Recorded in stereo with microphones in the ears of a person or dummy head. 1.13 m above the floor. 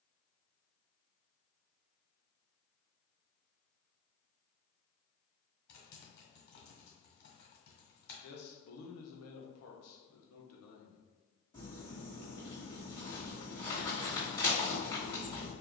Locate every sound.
5.7 s typing on a keyboard: 55° left (ahead or behind), 1.7 m
8.2 s a man speaking: 80° left, 1.2 m
11.5 s crumpling: 25° left (ahead or behind), 1.8 m